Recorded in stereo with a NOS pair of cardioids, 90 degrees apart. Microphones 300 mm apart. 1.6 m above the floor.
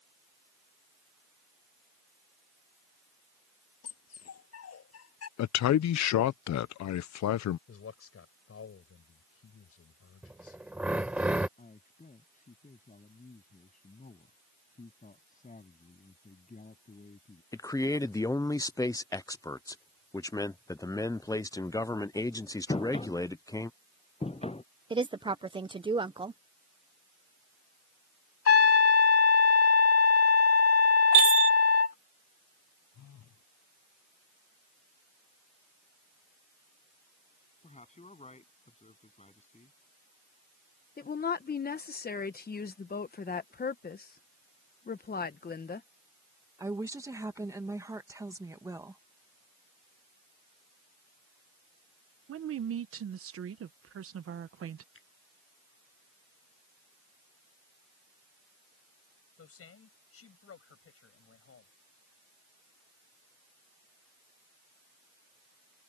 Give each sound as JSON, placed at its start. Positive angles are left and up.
{"t": 3.8, "sound": "a dog barking", "azimuth_deg": 55}
{"t": 5.4, "sound": "a man speaking", "azimuth_deg": 65}
{"t": 7.7, "sound": "a man speaking", "azimuth_deg": 50}
{"t": 10.2, "sound": "a drill", "azimuth_deg": -5}
{"t": 11.6, "sound": "a man speaking", "azimuth_deg": 25}
{"t": 17.5, "sound": "a man speaking", "azimuth_deg": 10}
{"t": 22.7, "sound": "footsteps", "azimuth_deg": 20}
{"t": 24.9, "sound": "a woman speaking", "azimuth_deg": -15}
{"t": 28.5, "sound": "a trumpet", "azimuth_deg": 50}
{"t": 31.1, "sound": "a chime", "azimuth_deg": -45}
{"t": 32.9, "sound": "a phone buzzing", "azimuth_deg": 70}
{"t": 37.6, "sound": "a man speaking", "azimuth_deg": 20}
{"t": 41.0, "sound": "a woman speaking", "azimuth_deg": 35}
{"t": 46.6, "sound": "a woman speaking", "azimuth_deg": -10}
{"t": 52.3, "sound": "a woman speaking", "azimuth_deg": -50}
{"t": 55.0, "sound": "a finger snap", "azimuth_deg": 40}
{"t": 59.4, "sound": "a man speaking", "azimuth_deg": 50}